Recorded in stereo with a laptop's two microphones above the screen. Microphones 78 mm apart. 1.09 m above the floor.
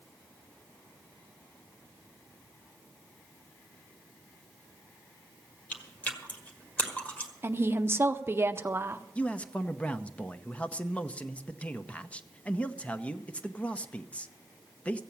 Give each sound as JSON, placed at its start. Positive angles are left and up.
{"t": 5.7, "sound": "chewing", "side_deg": 20, "distance_m": 1.6}
{"t": 7.4, "sound": "a woman speaking", "side_deg": -30, "distance_m": 0.7}
{"t": 9.2, "sound": "a man speaking", "side_deg": 15, "distance_m": 0.8}